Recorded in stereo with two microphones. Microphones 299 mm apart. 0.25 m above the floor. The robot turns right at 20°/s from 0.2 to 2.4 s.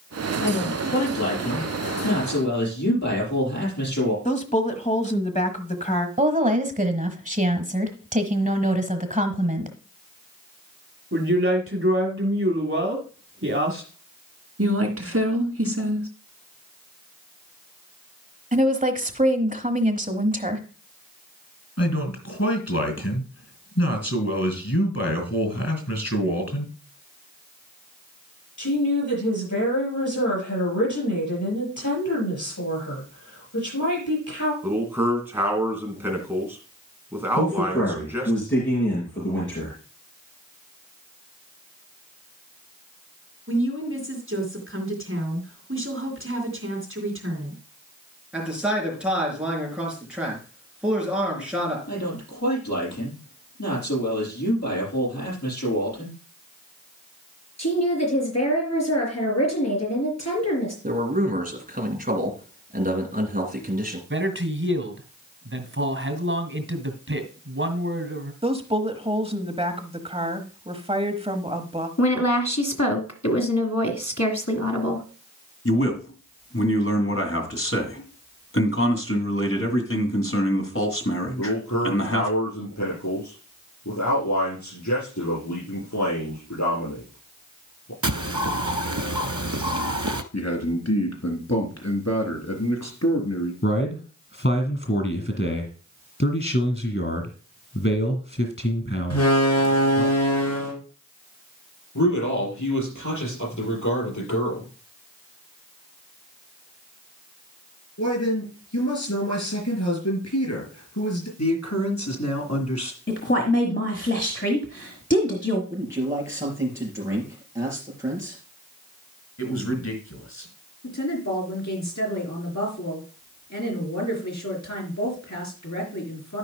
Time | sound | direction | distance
0.4 | a man speaking | 35° left | 7 m
4.2 | a woman speaking | 25° left (ahead or behind) | 1.1 m
6.2 | a woman speaking | 25° right (ahead or behind) | 1.1 m
11.1 | a woman speaking | 45° right (ahead or behind) | 1.4 m
14.6 | a woman speaking | 50° right (ahead or behind) | 2.5 m
18.5 | a woman speaking | 25° right (ahead or behind) | 1.1 m
21.8 | a man speaking | 55° left (ahead or behind) | 3 m
28.6 | a woman speaking | 75° left (ahead or behind) | 7 m
34.6 | a man speaking | 5° right (ahead or behind) | 2.5 m
37.3 | a man speaking | 40° left (ahead or behind) | 4.5 m
43.5 | a woman speaking | 45° right (ahead or behind) | 3 m
48.3 | a man speaking | 5° right (ahead or behind) | 4 m
51.9 | a man speaking | 65° left (ahead or behind) | 6.5 m
57.6 | a woman speaking | 60° left (ahead or behind) | 5 m
60.8 | a man speaking | 30° right (ahead or behind) | 2.5 m
64.1 | a man speaking | 45° right (ahead or behind) | 2 m
68.4 | a woman speaking | 20° right (ahead or behind) | 1.1 m
72.0 | a woman speaking | 60° left (ahead or behind) | 1.9 m
75.7 | a man speaking | 50° left (ahead or behind) | 2 m
81.4 | a man speaking | 70° left (ahead or behind) | 6.5 m
88.0 | a bird | 75° right (ahead or behind) | 0.6 m
90.3 | a man speaking | 65° left (ahead or behind) | 2.5 m
93.6 | a man speaking | 45° left (ahead or behind) | 1.8 m
99.1 | a door slam | 60° left (ahead or behind) | 2.5 m
102.0 | a man speaking | 80° left | 5 m
108.0 | a man speaking | 65° left (ahead or behind) | 5 m
111.4 | a man speaking | 60° left (ahead or behind) | 2 m
113.1 | a woman speaking | 40° left (ahead or behind) | 1.3 m
115.7 | a man speaking | 10° right (ahead or behind) | 4 m
119.4 | a man speaking | 65° left (ahead or behind) | 3.5 m
120.8 | a woman speaking | 65° left (ahead or behind) | 4.5 m